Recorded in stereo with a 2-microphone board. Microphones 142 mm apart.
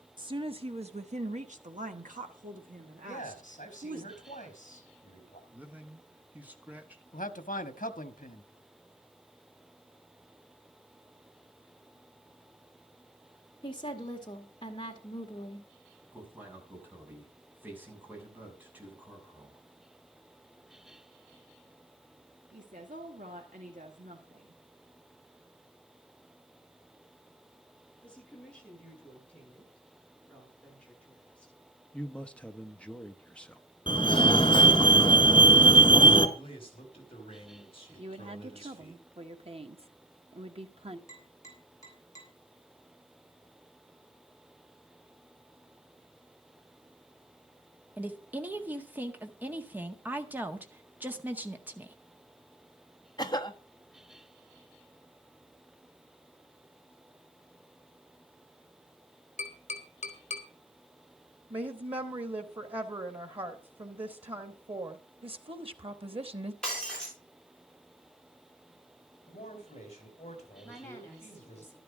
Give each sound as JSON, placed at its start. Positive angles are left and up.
{"t": 0.2, "sound": "a woman speaking", "side_deg": -35, "distance_m": 1.4}
{"t": 3.0, "sound": "a man speaking", "side_deg": 60, "distance_m": 4.0}
{"t": 5.5, "sound": "a man speaking", "side_deg": -10, "distance_m": 1.7}
{"t": 7.1, "sound": "a man speaking", "side_deg": 75, "distance_m": 1.1}
{"t": 13.6, "sound": "a woman speaking", "side_deg": 35, "distance_m": 2.0}
{"t": 16.1, "sound": "a man speaking", "side_deg": -15, "distance_m": 7.0}
{"t": 22.5, "sound": "a woman speaking", "side_deg": -65, "distance_m": 1.9}
{"t": 28.0, "sound": "a woman speaking", "side_deg": 10, "distance_m": 8.5}
{"t": 31.9, "sound": "a man speaking", "side_deg": 10, "distance_m": 1.1}
{"t": 33.9, "sound": "a fire alarm", "side_deg": 35, "distance_m": 2.0}
{"t": 36.4, "sound": "a man speaking", "side_deg": 40, "distance_m": 5.0}
{"t": 38.0, "sound": "a woman speaking", "side_deg": -45, "distance_m": 1.2}
{"t": 41.1, "sound": "tapping", "side_deg": 25, "distance_m": 5.5}
{"t": 48.0, "sound": "a woman speaking", "side_deg": -15, "distance_m": 1.6}
{"t": 53.2, "sound": "a cough", "side_deg": 30, "distance_m": 1.3}
{"t": 59.4, "sound": "tapping", "side_deg": 55, "distance_m": 3.0}
{"t": 61.5, "sound": "a woman speaking", "side_deg": -40, "distance_m": 1.3}
{"t": 65.2, "sound": "a woman speaking", "side_deg": -40, "distance_m": 1.2}
{"t": 66.6, "sound": "breaking glass", "side_deg": 5, "distance_m": 7.5}
{"t": 69.3, "sound": "a man speaking", "side_deg": 50, "distance_m": 5.0}
{"t": 70.6, "sound": "a woman speaking", "side_deg": 15, "distance_m": 4.5}